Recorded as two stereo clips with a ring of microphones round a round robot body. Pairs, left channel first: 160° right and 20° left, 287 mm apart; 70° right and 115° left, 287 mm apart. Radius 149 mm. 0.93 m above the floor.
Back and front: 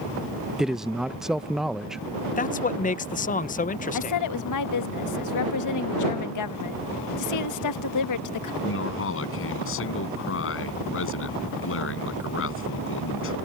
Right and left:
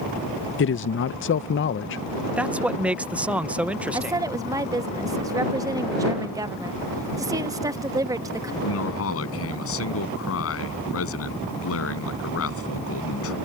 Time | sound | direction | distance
0.6 | a man speaking | 65° right | ?
2.4 | a man speaking | 165° right | ?
3.9 | a woman speaking | 170° right | ?
8.6 | a man speaking | 110° right | ?